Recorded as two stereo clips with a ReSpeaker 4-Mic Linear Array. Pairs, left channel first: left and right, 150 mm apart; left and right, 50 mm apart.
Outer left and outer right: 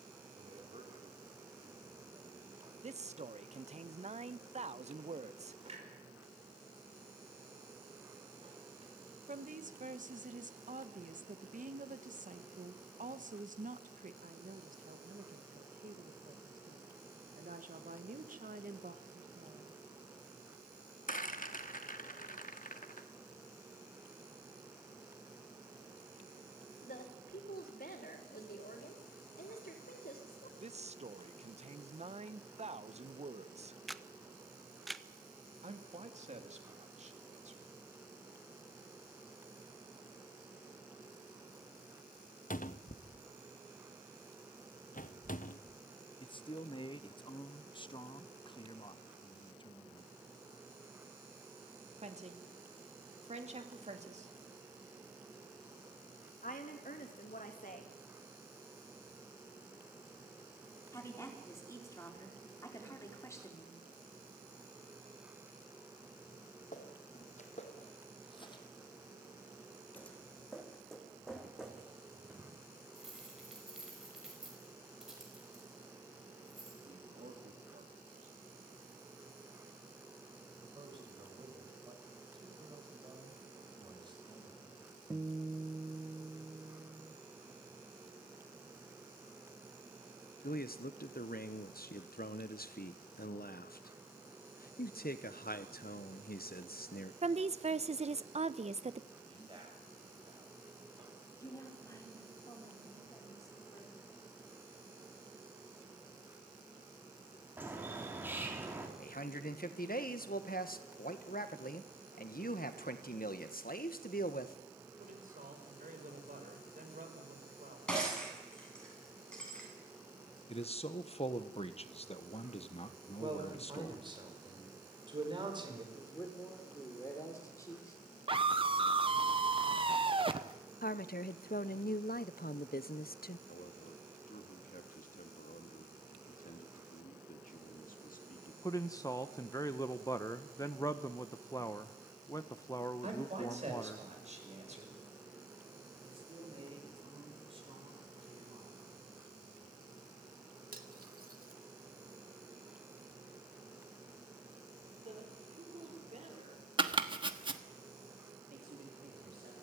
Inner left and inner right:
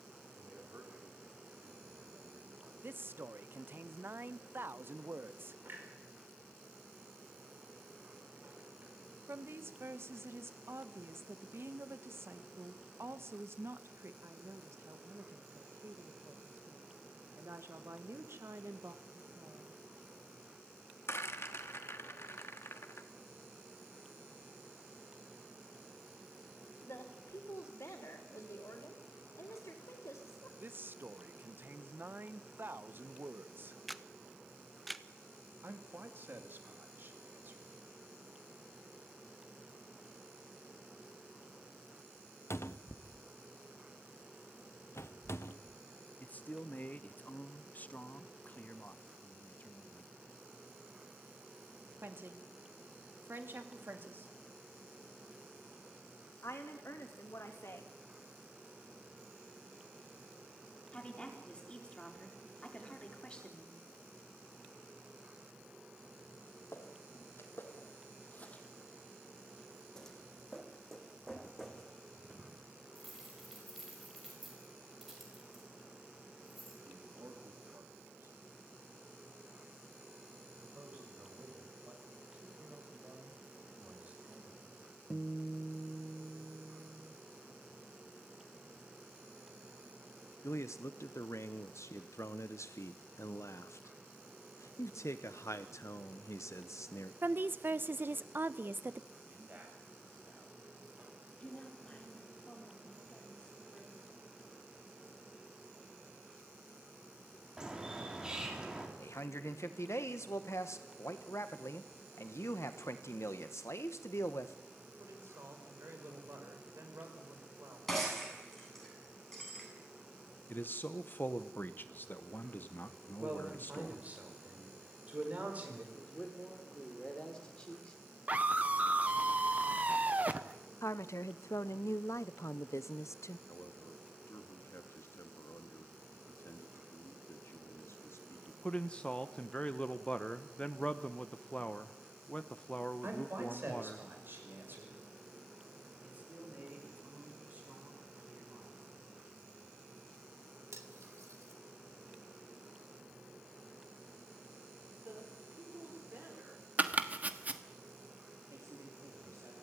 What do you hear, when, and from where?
0.3 s a man speaking: 50° right (ahead or behind), 4.5 m; by 2.9 s 20° right (ahead or behind), 3.5 m
2.8 s a man speaking: 50° right (ahead or behind), 0.6 m
5.7 s a clunk: 45° right (ahead or behind), 5 m
9.3 s a woman speaking: 60° right (ahead or behind), 1.4 m
14.2 s a woman speaking: 65° right (ahead or behind), 1.7 m
21.1 s a rattle: 60° left (ahead or behind), 1.4 m
26.8 s a woman speaking: 80° left, 3.5 m
30.6 s a man speaking: 45° right (ahead or behind), 0.7 m
33.9 s a camera shutter: centre (ahead or behind), 0.8 m
35.6 s a man speaking: 50° right (ahead or behind), 2.5 m
42.5 s a cupboard door: 60° left (ahead or behind), 0.6 m
46.2 s a man speaking: 35° left (ahead or behind), 0.8 m
52.0 s a woman speaking: 45° right (ahead or behind), 2.5 m
56.4 s a woman speaking: 65° left (ahead or behind), 3 m
60.9 s a woman speaking: 20° left (ahead or behind), 4.5 m
66.3 s footsteps: 60° left (ahead or behind), 3 m; by 72.8 s 10° right (ahead or behind), 5 m
73.0 s keys jangling: centre (ahead or behind), 6.5 m
76.8 s a man speaking: 55° right (ahead or behind), 3 m
80.6 s a man speaking: 30° right (ahead or behind), 6 m
85.1 s a guitar: 15° right (ahead or behind), 1.0 m
90.4 s a man speaking: 85° left, 0.8 m
97.2 s a woman speaking: 45° right (ahead or behind), 0.7 m
99.2 s a man speaking: 30° right (ahead or behind), 7 m
101.4 s a woman speaking: 25° left (ahead or behind), 4.5 m
107.6 s a bird: 15° right (ahead or behind), 3.5 m
109.0 s a man speaking: 75° left (ahead or behind), 1.6 m
115.0 s a man speaking: 65° right (ahead or behind), 6 m
117.9 s breaking glass: 5° left (ahead or behind), 9.5 m
120.5 s a man speaking: 40° left (ahead or behind), 1.2 m
123.2 s a man speaking: 30° right (ahead or behind), 4.5 m
125.9 s a man speaking: 20° left (ahead or behind), 4 m
128.3 s a scream: 35° right (ahead or behind), 0.7 m
130.8 s a woman speaking: 80° left, 0.6 m
133.5 s a man speaking: 65° left (ahead or behind), 1.9 m
138.6 s a man speaking: 25° left (ahead or behind), 0.9 m
143.0 s a man speaking: 50° right (ahead or behind), 6 m
146.0 s a man speaking: 35° right (ahead or behind), 6 m
150.7 s cutlery clinking: 70° right (ahead or behind), 2 m
155.0 s a woman speaking: 50° right (ahead or behind), 5 m
156.8 s chopping: 35° right (ahead or behind), 1.2 m
158.5 s a man speaking: 80° right, 3.5 m